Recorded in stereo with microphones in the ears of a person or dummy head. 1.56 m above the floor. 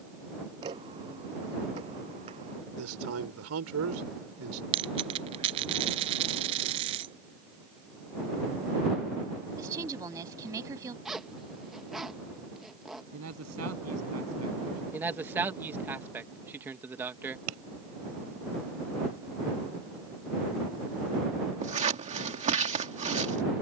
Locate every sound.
0.6 s footsteps: 25° right (ahead or behind)
2.8 s a man speaking: 80° right
4.7 s a dropped coin: 25° right (ahead or behind)
9.6 s a woman speaking: 15° right (ahead or behind)
11.1 s a zipper: centre (ahead or behind)
13.1 s a man speaking: 80° right
14.9 s a man speaking: 5° right (ahead or behind)
17.5 s tapping: 85° right
21.6 s scissors: 40° right (ahead or behind)